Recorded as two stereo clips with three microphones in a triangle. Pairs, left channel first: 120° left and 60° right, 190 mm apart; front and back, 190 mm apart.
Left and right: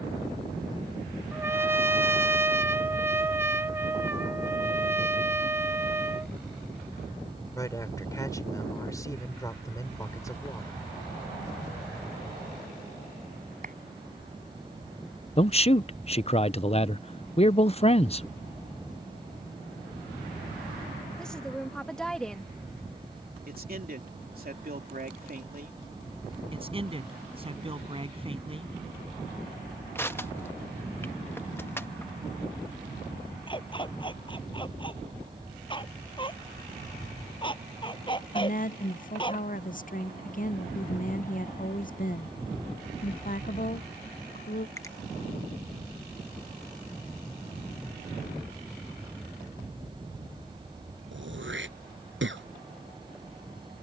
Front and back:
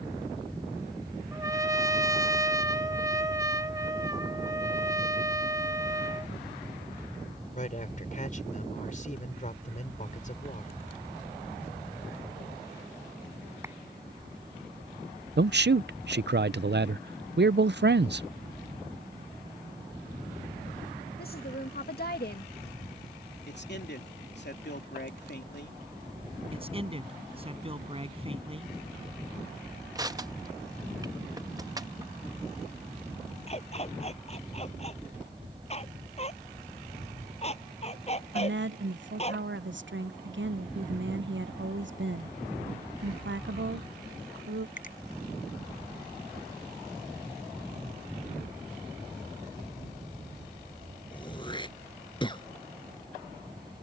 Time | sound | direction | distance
1.3 | a trumpet | 125° right | ?
7.5 | a man speaking | 45° left | ?
13.6 | a clap | 105° right | ?
15.4 | a man speaking | 175° left | ?
21.2 | a woman speaking | 35° left | ?
23.5 | a man speaking | 25° right | ?
26.5 | a man speaking | 120° right | ?
29.9 | crushing | 175° left | ?
33.5 | a dog barking | 55° left | ?
38.3 | a woman speaking | 165° left | ?
44.8 | a finger snap | 45° left | ?
51.1 | throat clearing | 65° right | ?